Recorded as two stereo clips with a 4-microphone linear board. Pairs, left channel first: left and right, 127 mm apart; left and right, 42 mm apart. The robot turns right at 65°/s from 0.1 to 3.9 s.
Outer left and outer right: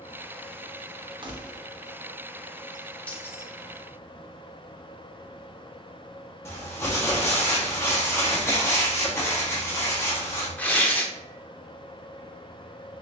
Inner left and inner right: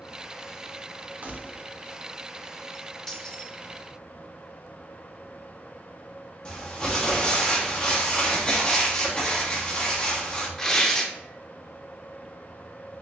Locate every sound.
1.2 s keys jangling: 40° right (ahead or behind), 0.5 m; by 3.5 s 30° left (ahead or behind), 0.5 m
6.5 s crumpling: 20° left (ahead or behind), 0.9 m
10.6 s tearing paper: 15° left (ahead or behind), 0.6 m